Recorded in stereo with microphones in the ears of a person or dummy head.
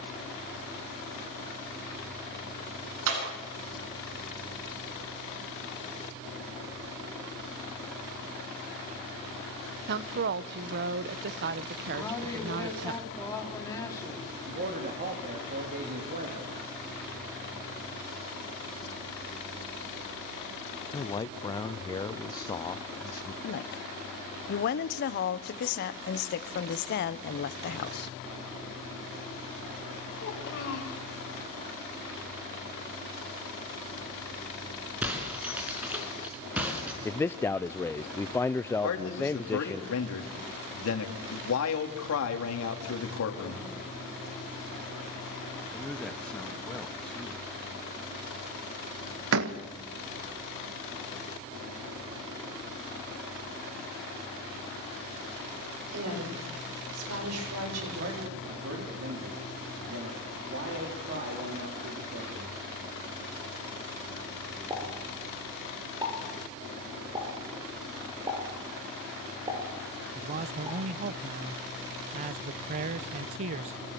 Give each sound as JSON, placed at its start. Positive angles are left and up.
{"t": 3.1, "sound": "breaking glass", "side_deg": -80, "distance_m": 10.0}
{"t": 9.9, "sound": "a woman speaking", "side_deg": -55, "distance_m": 1.1}
{"t": 12.0, "sound": "a woman speaking", "side_deg": 15, "distance_m": 5.0}
{"t": 14.4, "sound": "a man speaking", "side_deg": -45, "distance_m": 3.0}
{"t": 20.9, "sound": "a man speaking", "side_deg": 20, "distance_m": 0.7}
{"t": 23.4, "sound": "a woman speaking", "side_deg": 55, "distance_m": 1.2}
{"t": 30.2, "sound": "a child speaking", "side_deg": 60, "distance_m": 5.0}
{"t": 35.0, "sound": "breaking glass", "side_deg": -10, "distance_m": 4.5}
{"t": 37.0, "sound": "a man speaking", "side_deg": 10, "distance_m": 0.6}
{"t": 38.8, "sound": "a man speaking", "side_deg": 80, "distance_m": 3.5}
{"t": 45.7, "sound": "a man speaking", "side_deg": 5, "distance_m": 1.7}
{"t": 49.3, "sound": "a door slam", "side_deg": -65, "distance_m": 1.6}
{"t": 55.9, "sound": "a woman speaking", "side_deg": -85, "distance_m": 8.0}
{"t": 58.0, "sound": "a man speaking", "side_deg": -55, "distance_m": 4.5}
{"t": 64.7, "sound": "a pop", "side_deg": -25, "distance_m": 8.0}
{"t": 70.2, "sound": "a man speaking", "side_deg": -35, "distance_m": 0.6}